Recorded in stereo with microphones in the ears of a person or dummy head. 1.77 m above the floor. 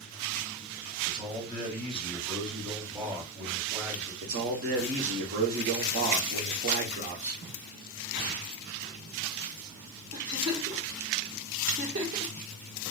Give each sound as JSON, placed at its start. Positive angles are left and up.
{"t": 1.0, "sound": "a man speaking", "side_deg": 0, "distance_m": 3.0}
{"t": 4.2, "sound": "a man speaking", "side_deg": -50, "distance_m": 1.1}
{"t": 10.1, "sound": "a giggle", "side_deg": -35, "distance_m": 1.6}